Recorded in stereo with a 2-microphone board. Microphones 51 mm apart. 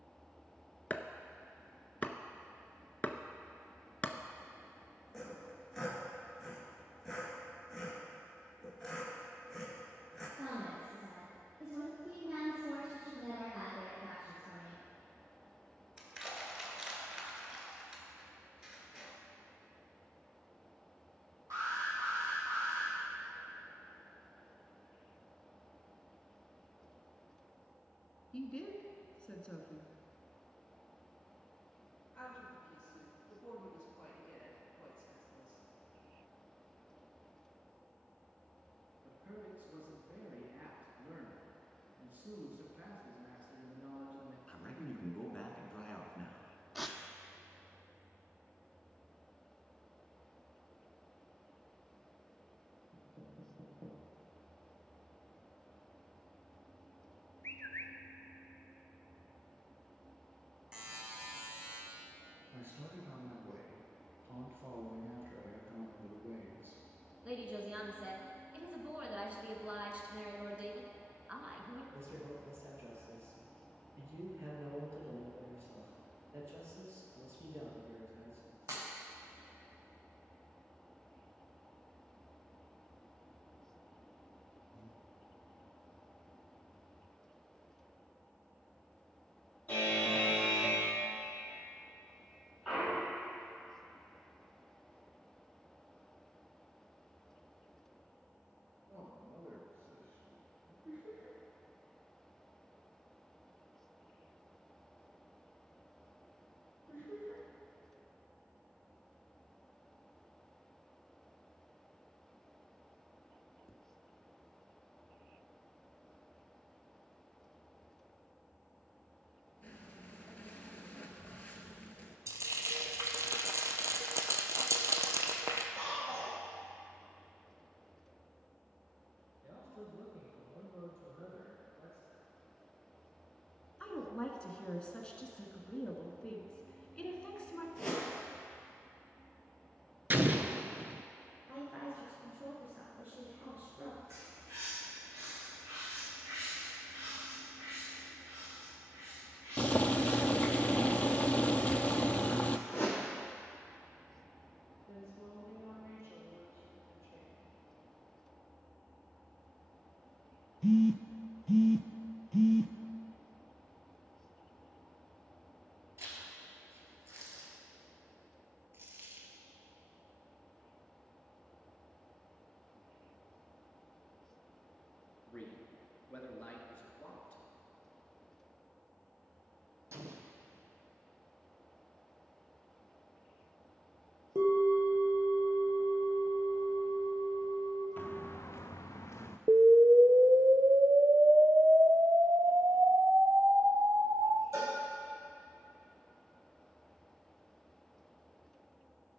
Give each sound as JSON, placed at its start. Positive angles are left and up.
{"t": 0.9, "sound": "chopping", "side_deg": 30, "distance_m": 0.6}
{"t": 5.1, "sound": "sawing", "side_deg": 10, "distance_m": 2.0}
{"t": 10.4, "sound": "a woman speaking", "side_deg": -25, "distance_m": 3.5}
{"t": 16.0, "sound": "crushing", "side_deg": -15, "distance_m": 1.7}
{"t": 21.5, "sound": "an alarm", "side_deg": -75, "distance_m": 3.5}
{"t": 28.3, "sound": "a woman speaking", "side_deg": 20, "distance_m": 1.0}
{"t": 32.1, "sound": "a woman speaking", "side_deg": 20, "distance_m": 3.5}
{"t": 39.0, "sound": "a man speaking", "side_deg": -35, "distance_m": 2.0}
{"t": 44.5, "sound": "a man speaking", "side_deg": 20, "distance_m": 1.2}
{"t": 46.8, "sound": "tearing paper", "side_deg": -5, "distance_m": 0.8}
{"t": 52.9, "sound": "knocking", "side_deg": -45, "distance_m": 1.8}
{"t": 57.4, "sound": "a bird", "side_deg": 60, "distance_m": 0.6}
{"t": 60.7, "sound": "a buzzer", "side_deg": -20, "distance_m": 2.0}
{"t": 62.5, "sound": "a man speaking", "side_deg": -45, "distance_m": 2.5}
{"t": 67.2, "sound": "a woman speaking", "side_deg": -25, "distance_m": 1.5}
{"t": 71.9, "sound": "a man speaking", "side_deg": -55, "distance_m": 3.0}
{"t": 78.7, "sound": "breaking glass", "side_deg": -65, "distance_m": 3.5}
{"t": 84.7, "sound": "breathing", "side_deg": -15, "distance_m": 1.2}
{"t": 89.7, "sound": "a buzzer", "side_deg": 30, "distance_m": 3.5}
{"t": 92.7, "sound": "a clunk", "side_deg": 0, "distance_m": 4.0}
{"t": 98.9, "sound": "a man speaking", "side_deg": -50, "distance_m": 2.5}
{"t": 100.8, "sound": "laughter", "side_deg": -25, "distance_m": 1.5}
{"t": 106.9, "sound": "laughter", "side_deg": -40, "distance_m": 3.0}
{"t": 113.7, "sound": "tapping", "side_deg": 10, "distance_m": 1.0}
{"t": 119.6, "sound": "breathing", "side_deg": 30, "distance_m": 0.9}
{"t": 122.3, "sound": "frying", "side_deg": -70, "distance_m": 0.7}
{"t": 125.8, "sound": "a cough", "side_deg": -55, "distance_m": 2.0}
{"t": 129.4, "sound": "a man speaking", "side_deg": -55, "distance_m": 1.9}
{"t": 133.8, "sound": "a woman speaking", "side_deg": 20, "distance_m": 1.1}
{"t": 137.8, "sound": "a whoosh", "side_deg": 15, "distance_m": 2.5}
{"t": 140.1, "sound": "an explosion", "side_deg": -40, "distance_m": 0.5}
{"t": 141.5, "sound": "a woman speaking", "side_deg": -35, "distance_m": 1.9}
{"t": 144.1, "sound": "a bird", "side_deg": -60, "distance_m": 2.5}
{"t": 149.6, "sound": "boiling", "side_deg": 30, "distance_m": 0.5}
{"t": 152.7, "sound": "a whoosh", "side_deg": 40, "distance_m": 3.0}
{"t": 154.9, "sound": "a woman speaking", "side_deg": -65, "distance_m": 4.0}
{"t": 160.6, "sound": "a phone buzzing", "side_deg": 0, "distance_m": 0.6}
{"t": 166.0, "sound": "a zipper", "side_deg": -60, "distance_m": 1.9}
{"t": 168.7, "sound": "a dropped coin", "side_deg": -50, "distance_m": 1.0}
{"t": 175.3, "sound": "a man speaking", "side_deg": 25, "distance_m": 1.5}
{"t": 179.9, "sound": "an explosion", "side_deg": -60, "distance_m": 0.8}
{"t": 184.3, "sound": "a bell", "side_deg": -60, "distance_m": 1.8}
{"t": 188.0, "sound": "footsteps", "side_deg": 35, "distance_m": 0.6}
{"t": 189.5, "sound": "an explosion", "side_deg": -65, "distance_m": 0.5}
{"t": 194.5, "sound": "a cowbell", "side_deg": -70, "distance_m": 3.0}